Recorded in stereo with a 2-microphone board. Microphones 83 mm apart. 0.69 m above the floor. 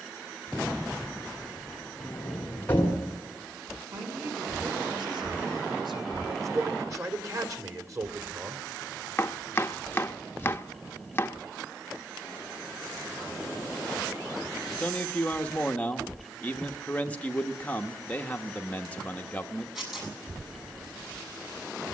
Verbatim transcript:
Finally, the four pieces of the puzzle. He's going to try to catch me, exulted Tom. It's only a few hours more now. Even if Kerensky wouldn't come, they haven't the men to run a government.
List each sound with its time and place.
2.0 s a sliding door: 25° left (ahead or behind), 3 m
3.9 s a woman speaking: 75° right (ahead or behind), 6.5 m
6.4 s a man speaking: 40° right (ahead or behind), 1.9 m
9.2 s chopping: 30° left (ahead or behind), 0.6 m
14.7 s a man speaking: 20° left (ahead or behind), 1.1 m
19.8 s tearing paper: 5° right (ahead or behind), 7 m